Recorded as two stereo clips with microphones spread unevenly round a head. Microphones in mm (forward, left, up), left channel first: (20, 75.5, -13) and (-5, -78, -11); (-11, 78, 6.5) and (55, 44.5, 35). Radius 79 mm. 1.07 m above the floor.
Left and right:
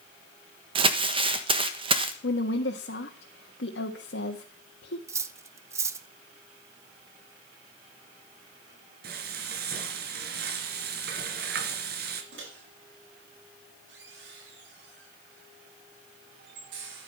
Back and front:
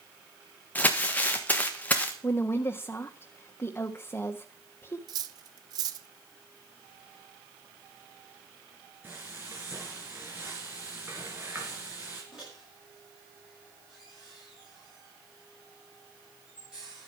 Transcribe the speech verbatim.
When the wind is soft, the oak says, peep.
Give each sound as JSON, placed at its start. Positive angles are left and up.
{"t": 0.8, "sound": "crumpling", "azimuth_deg": -155, "distance_m": 1.3}
{"t": 2.2, "sound": "a woman speaking", "azimuth_deg": 95, "distance_m": 1.5}
{"t": 5.1, "sound": "cutlery clinking", "azimuth_deg": -30, "distance_m": 0.9}
{"t": 9.0, "sound": "frying", "azimuth_deg": -95, "distance_m": 2.5}
{"t": 12.3, "sound": "a microwave", "azimuth_deg": -110, "distance_m": 6.0}